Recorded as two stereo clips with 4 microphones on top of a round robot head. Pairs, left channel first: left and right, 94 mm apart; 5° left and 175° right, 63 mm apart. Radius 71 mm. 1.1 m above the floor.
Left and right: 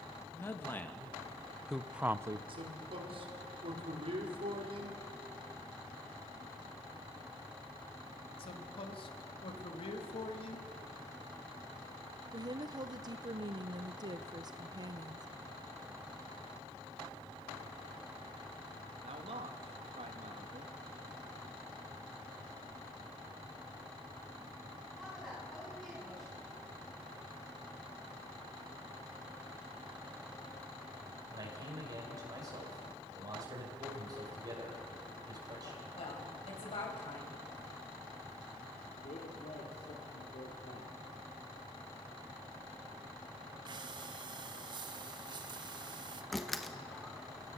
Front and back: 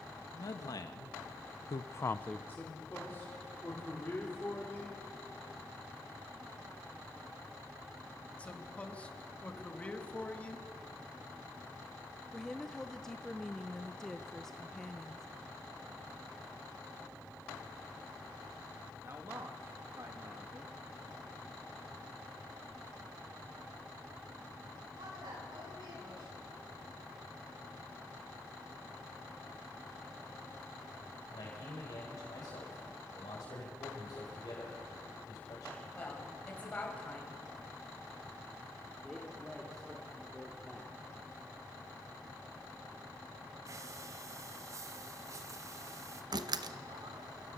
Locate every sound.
0.3 s a man speaking: 25° left, 2 m; by 2.4 s 75° right, 0.6 m
2.5 s a man speaking: 65° right, 3.5 m
8.4 s a man speaking: 70° left, 2.5 m
12.3 s a woman speaking: 80° right, 0.7 m
19.0 s a man speaking: 115° right, 1.7 m
25.0 s a woman speaking: straight behind, 9.5 m
31.3 s a man speaking: 40° right, 6 m
36.0 s a woman speaking: 70° left, 8 m
39.0 s a man speaking: 85° left, 2.5 m
43.6 s breathing: 135° right, 1.0 m
46.3 s a door slam: straight behind, 0.9 m